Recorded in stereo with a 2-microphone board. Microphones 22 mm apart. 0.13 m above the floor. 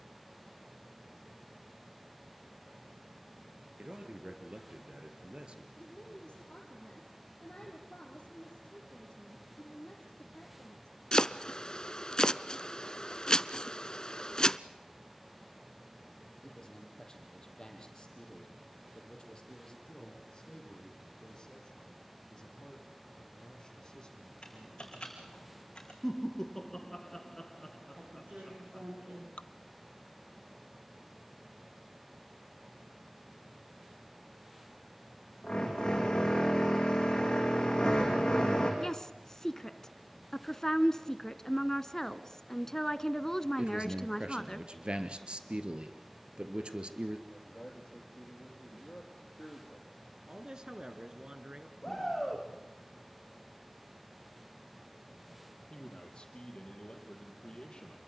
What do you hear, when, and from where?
3.8 s a man speaking: 35° right (ahead or behind), 3 m
5.8 s a woman speaking: 25° left (ahead or behind), 3.5 m
11.1 s chopping: 40° left (ahead or behind), 0.5 m
16.4 s a man speaking: 20° left (ahead or behind), 5 m
19.9 s a man speaking: 40° left (ahead or behind), 6.5 m
24.4 s typing on a keyboard: 45° left (ahead or behind), 4 m
26.0 s laughter: 25° left (ahead or behind), 1.2 m
28.0 s a woman speaking: 80° right, 7 m
29.4 s dripping: 65° left (ahead or behind), 0.5 m
35.4 s a drill: 30° left (ahead or behind), 5.5 m
38.8 s a woman speaking: 20° left (ahead or behind), 1.1 m
43.6 s a man speaking: 50° right (ahead or behind), 2.5 m
47.3 s a man speaking: 55° left (ahead or behind), 4 m
50.3 s a man speaking: 30° right (ahead or behind), 2.0 m
51.8 s a shout: 10° left (ahead or behind), 7 m
55.7 s a man speaking: 30° left (ahead or behind), 5 m